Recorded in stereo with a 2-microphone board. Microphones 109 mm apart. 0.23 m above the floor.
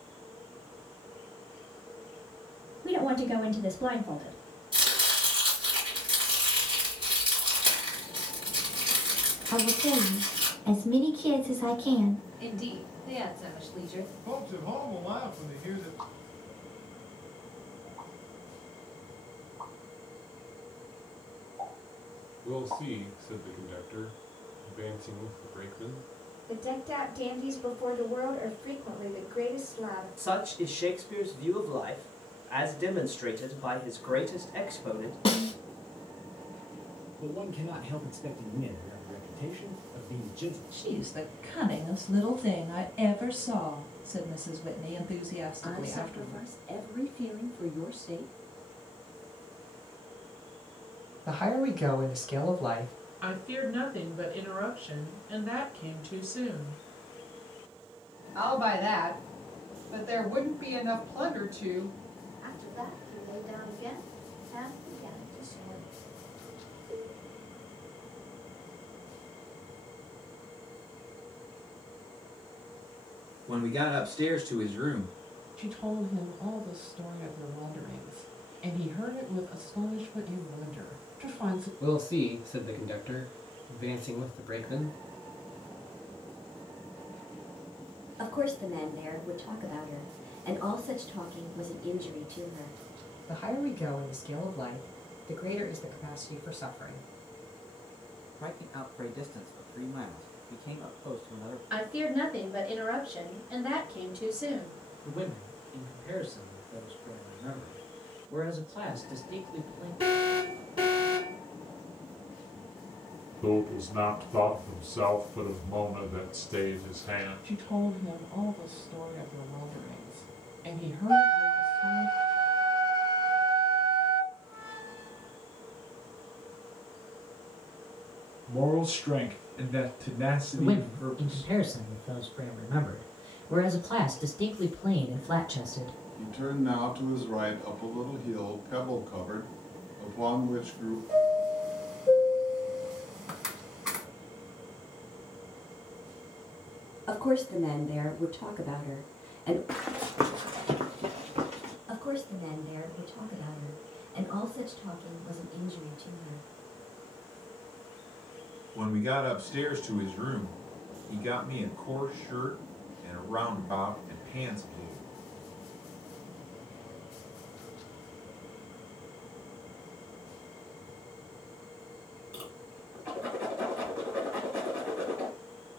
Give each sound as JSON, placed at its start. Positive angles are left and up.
{"t": 2.8, "sound": "a woman speaking", "side_deg": -35, "distance_m": 1.4}
{"t": 4.7, "sound": "chopping", "side_deg": -50, "distance_m": 1.7}
{"t": 9.5, "sound": "a woman speaking", "side_deg": -15, "distance_m": 1.1}
{"t": 12.4, "sound": "a woman speaking", "side_deg": 0, "distance_m": 1.0}
{"t": 14.2, "sound": "a man speaking", "side_deg": -20, "distance_m": 1.2}
{"t": 16.0, "sound": "a pop", "side_deg": -30, "distance_m": 1.0}
{"t": 22.4, "sound": "a man speaking", "side_deg": 10, "distance_m": 1.3}
{"t": 26.5, "sound": "a woman speaking", "side_deg": -45, "distance_m": 2.0}
{"t": 30.2, "sound": "a man speaking", "side_deg": -25, "distance_m": 1.5}
{"t": 35.2, "sound": "a snare drum", "side_deg": 60, "distance_m": 0.6}
{"t": 37.2, "sound": "a man speaking", "side_deg": -25, "distance_m": 1.5}
{"t": 40.7, "sound": "a woman speaking", "side_deg": -20, "distance_m": 1.3}
{"t": 45.6, "sound": "a woman speaking", "side_deg": 20, "distance_m": 0.9}
{"t": 51.3, "sound": "a man speaking", "side_deg": -5, "distance_m": 1.1}
{"t": 53.2, "sound": "a woman speaking", "side_deg": -20, "distance_m": 1.9}
{"t": 58.4, "sound": "a woman speaking", "side_deg": -30, "distance_m": 1.1}
{"t": 62.4, "sound": "a woman speaking", "side_deg": -30, "distance_m": 1.8}
{"t": 66.9, "sound": "a cowbell", "side_deg": -65, "distance_m": 1.1}
{"t": 73.5, "sound": "a man speaking", "side_deg": -40, "distance_m": 1.7}
{"t": 75.6, "sound": "a woman speaking", "side_deg": -10, "distance_m": 1.0}
{"t": 81.8, "sound": "a man speaking", "side_deg": 20, "distance_m": 1.3}
{"t": 88.2, "sound": "a woman speaking", "side_deg": -30, "distance_m": 1.4}
{"t": 93.3, "sound": "a man speaking", "side_deg": 20, "distance_m": 1.3}
{"t": 98.4, "sound": "a man speaking", "side_deg": 30, "distance_m": 1.1}
{"t": 101.7, "sound": "a woman speaking", "side_deg": -10, "distance_m": 1.0}
{"t": 105.0, "sound": "a man speaking", "side_deg": -5, "distance_m": 1.5}
{"t": 110.0, "sound": "an alarm", "side_deg": -50, "distance_m": 2.0}
{"t": 113.4, "sound": "a man speaking", "side_deg": -20, "distance_m": 1.6}
{"t": 117.4, "sound": "a woman speaking", "side_deg": -15, "distance_m": 1.4}
{"t": 121.1, "sound": "a trumpet", "side_deg": -45, "distance_m": 0.8}
{"t": 124.3, "sound": "a squeak", "side_deg": -25, "distance_m": 0.9}
{"t": 128.5, "sound": "a man speaking", "side_deg": 5, "distance_m": 1.8}
{"t": 130.6, "sound": "a man speaking", "side_deg": -35, "distance_m": 1.9}
{"t": 136.2, "sound": "a man speaking", "side_deg": -10, "distance_m": 1.4}
{"t": 141.1, "sound": "a chime", "side_deg": -10, "distance_m": 0.5}
{"t": 147.1, "sound": "a woman speaking", "side_deg": 15, "distance_m": 1.0}
{"t": 149.7, "sound": "running footsteps", "side_deg": 10, "distance_m": 0.7}
{"t": 151.9, "sound": "a woman speaking", "side_deg": -50, "distance_m": 1.8}
{"t": 158.8, "sound": "a man speaking", "side_deg": -25, "distance_m": 1.3}
{"t": 172.3, "sound": "a whoosh", "side_deg": -25, "distance_m": 1.3}